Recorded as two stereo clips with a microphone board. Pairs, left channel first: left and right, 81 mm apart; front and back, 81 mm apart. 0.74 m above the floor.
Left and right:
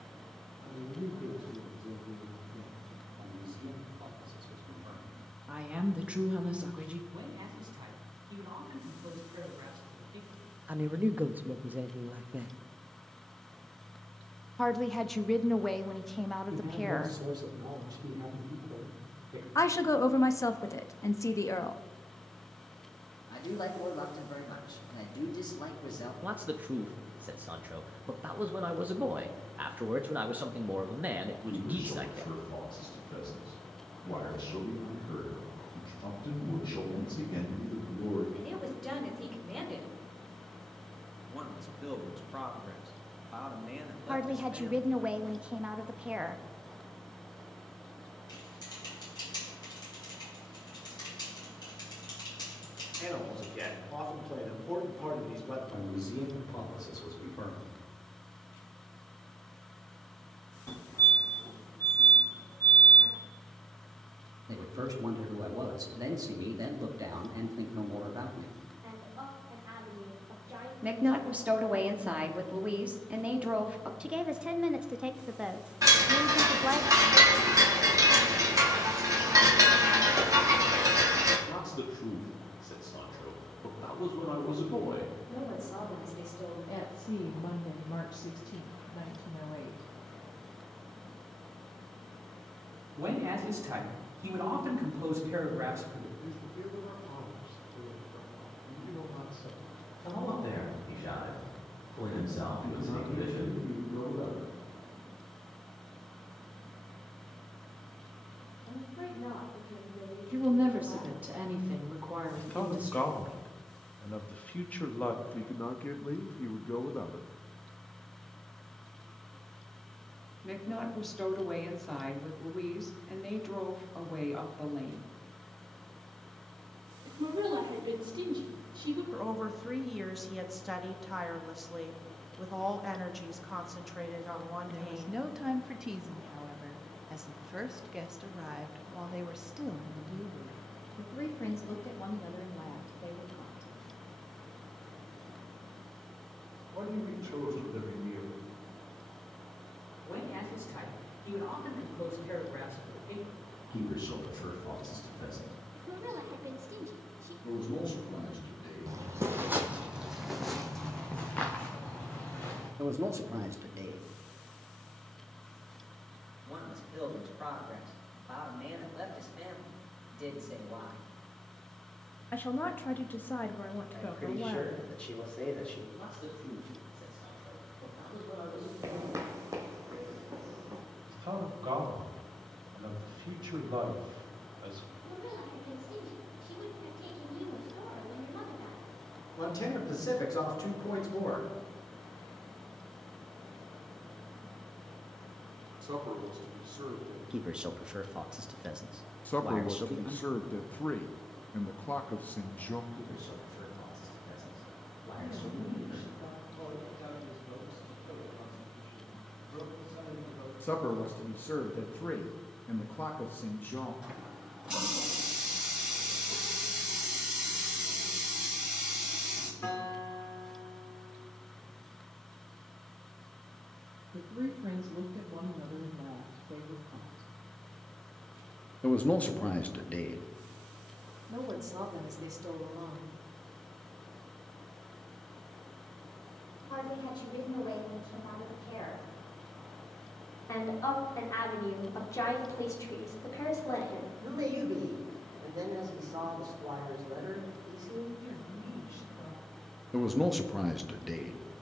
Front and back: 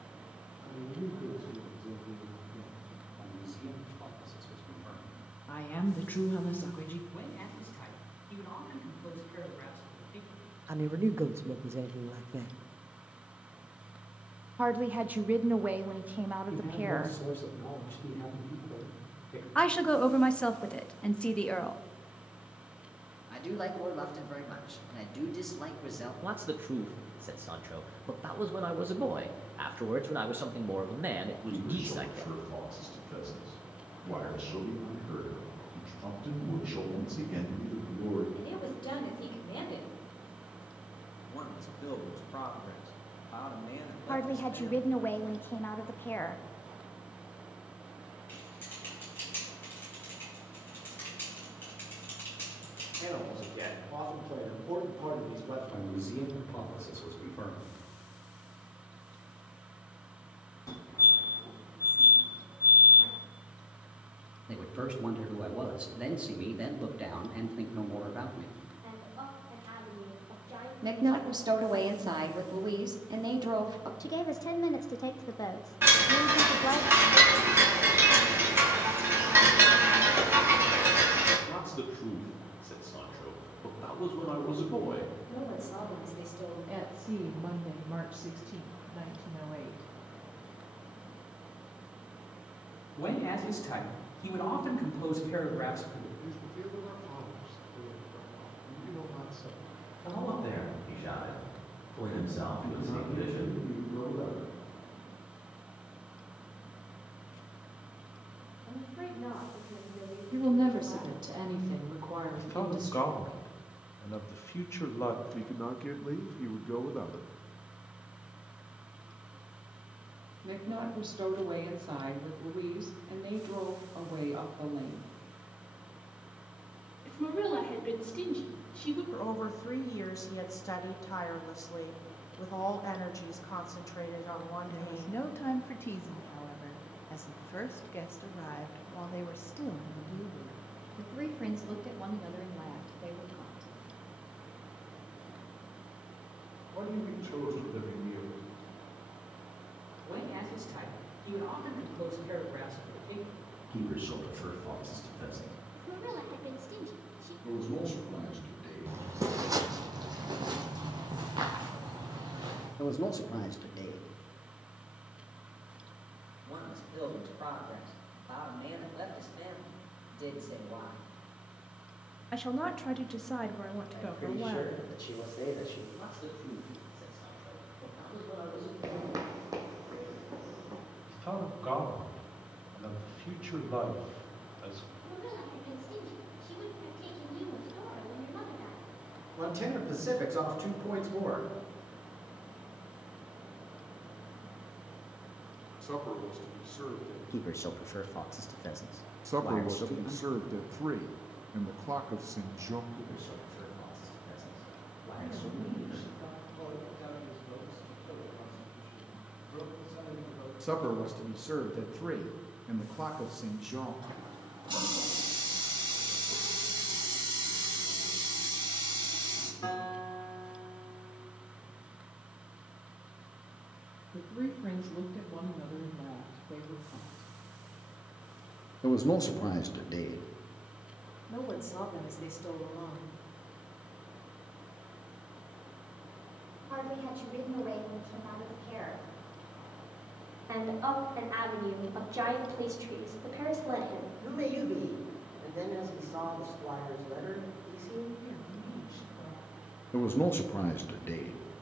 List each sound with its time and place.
0.6 s a man speaking: 90° left, 4 m
3.2 s a man speaking: 90° right, 3 m
5.5 s a woman speaking: 35° right, 0.9 m
7.1 s a man speaking: 65° right, 2.5 m
10.7 s a man speaking: 145° right, 0.5 m
14.6 s a woman speaking: 175° left, 0.5 m
16.5 s a man speaking: 65° right, 1.8 m
19.6 s a woman speaking: 70° left, 0.5 m
23.3 s a man speaking: 85° left, 1.5 m
26.2 s a man speaking: 140° right, 0.6 m
31.5 s a man speaking: 100° left, 3.5 m
38.4 s a woman speaking: straight ahead, 2.5 m
41.3 s a man speaking: straight ahead, 1.0 m
44.1 s a woman speaking: 30° right, 0.6 m
48.3 s typing on a keyboard: 65° left, 4.5 m
53.0 s a man speaking: 175° left, 2.5 m
55.7 s a man speaking: 55° left, 3 m
60.7 s a fire alarm: 40° left, 3.5 m
64.5 s a man speaking: 110° right, 1.7 m
68.8 s a woman speaking: 145° right, 1.7 m
70.8 s a woman speaking: 160° right, 1.1 m
74.0 s a woman speaking: 15° right, 0.7 m
75.8 s a chime: 125° right, 1.6 m
81.5 s a man speaking: 60° left, 1.3 m
85.3 s a woman speaking: 45° left, 5 m
86.7 s a woman speaking: 110° left, 0.8 m
93.0 s a man speaking: 40° right, 2.5 m
96.2 s a man speaking: 85° left, 2.5 m
100.0 s a man speaking: 60° left, 3 m
102.5 s a man speaking: 45° left, 5.5 m
108.7 s a woman speaking: 95° left, 2.5 m
110.3 s a woman speaking: 160° right, 2.5 m
112.4 s a man speaking: 30° left, 1.0 m
115.2 s a man speaking: 75° left, 0.6 m
120.4 s a woman speaking: straight behind, 1.4 m
127.0 s a woman speaking: 75° right, 2.5 m
129.1 s a woman speaking: straight ahead, 1.0 m
134.7 s a woman speaking: 10° right, 0.8 m
141.0 s a woman speaking: 105° left, 1.2 m
146.7 s a man speaking: 135° right, 3 m
150.0 s a man speaking: 145° left, 3.5 m
153.7 s a man speaking: 115° left, 4 m
155.8 s a woman speaking: 135° right, 1.4 m
157.4 s a man speaking: 80° left, 5.5 m
158.9 s footsteps: 125° right, 1.2 m; by 162.7 s 155° left, 2.5 m
162.8 s a man speaking: 40° right, 1.0 m
166.5 s a man speaking: 175° right, 4 m
172.3 s a woman speaking: 80° left, 0.7 m
173.9 s a man speaking: 15° left, 2 m
175.9 s a man speaking: 75° left, 3.5 m
178.8 s footsteps: 140° right, 1.4 m; by 180.8 s 135° right, 2.5 m
181.1 s a man speaking: 105° right, 3.5 m
184.9 s a woman speaking: 80° left, 5 m
189.4 s a man speaking: 125° left, 2 m
195.8 s a man speaking: 80° right, 1.8 m
197.3 s a man speaking: 20° right, 0.7 m
199.2 s a man speaking: 150° left, 0.5 m
202.9 s a man speaking: 55° left, 5.5 m
205.2 s a woman speaking: 90° left, 4 m
206.6 s a man speaking: 50° left, 5.5 m
210.6 s a man speaking: 105° left, 0.9 m
214.0 s a running tap: 170° right, 3.5 m
219.6 s a guitar: 35° left, 1.8 m
224.1 s a woman speaking: 80° right, 1.1 m
228.8 s a man speaking: 20° left, 0.8 m
231.3 s a woman speaking: 55° right, 1.4 m
236.7 s a woman speaking: 110° left, 3 m
240.5 s a woman speaking: 135° left, 2 m
244.2 s a man speaking: 125° right, 2.5 m
248.2 s a woman speaking: 35° left, 3 m
249.9 s a man speaking: straight ahead, 0.8 m